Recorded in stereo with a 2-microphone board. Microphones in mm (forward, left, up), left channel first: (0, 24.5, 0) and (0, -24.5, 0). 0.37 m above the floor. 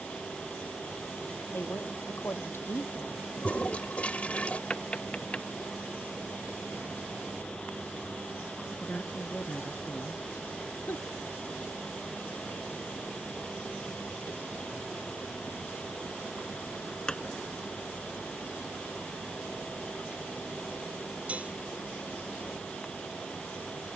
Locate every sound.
1.5 s a woman speaking: 60° left (ahead or behind)
3.4 s a toilet flushing: 25° left (ahead or behind)
4.7 s tapping: 20° left (ahead or behind)
8.8 s a woman speaking: 50° left (ahead or behind)
10.9 s a giggle: 45° left (ahead or behind)
17.1 s dishes clattering: 20° left (ahead or behind)
21.3 s dishes clattering: 25° right (ahead or behind)